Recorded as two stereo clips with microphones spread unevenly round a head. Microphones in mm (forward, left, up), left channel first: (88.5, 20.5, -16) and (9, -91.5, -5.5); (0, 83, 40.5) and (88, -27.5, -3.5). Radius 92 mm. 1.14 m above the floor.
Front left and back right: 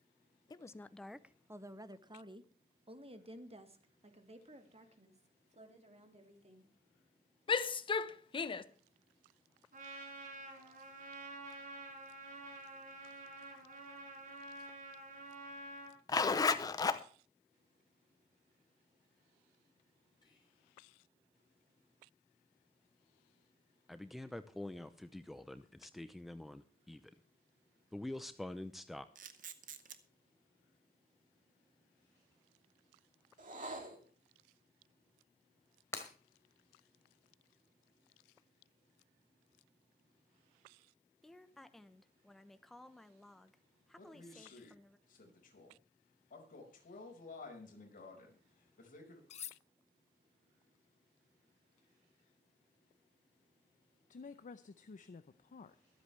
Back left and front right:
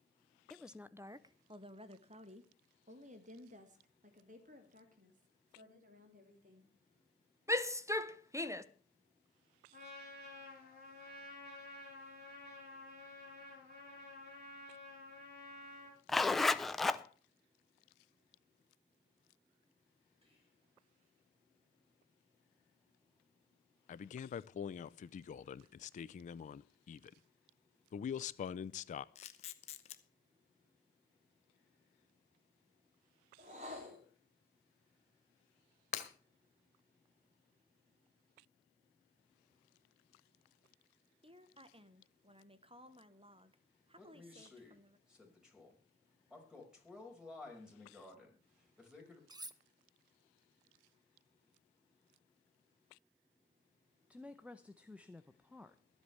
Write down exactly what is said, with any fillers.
It was not dark, although rather cloudy. Only a dim dusk, like a vapor of darkness, floated around everything. Mister Penis! I began by pulling out fifty golden and staking them on even. The wheel spun and stopped. Here I end what I may call my log, happily saved see, from the... said the troll. I've got twelve lions in the garden. If they could... To make restitution of a part.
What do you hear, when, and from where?
0.5 s a woman speaking: 20° left, 0.6 m; by 6.7 s 85° right, 3.5 m
7.5 s a shout: 10° left, 1.0 m
9.7 s a trumpet: 110° right, 4.5 m
16.1 s a zipper: 15° left, 0.7 m
20.2 s whispering: straight ahead, 6.5 m
23.9 s a man speaking: 140° left, 0.5 m
29.1 s a camera shutter: 170° right, 0.6 m
33.4 s a whoosh: 100° right, 2.5 m
35.9 s breaking glass: 130° left, 1.5 m
41.2 s a woman speaking: 30° right, 1.1 m
44.0 s a man speaking: 35° left, 5.5 m
49.3 s cutlery clinking: 20° left, 0.7 m
54.1 s a woman speaking: 25° left, 0.7 m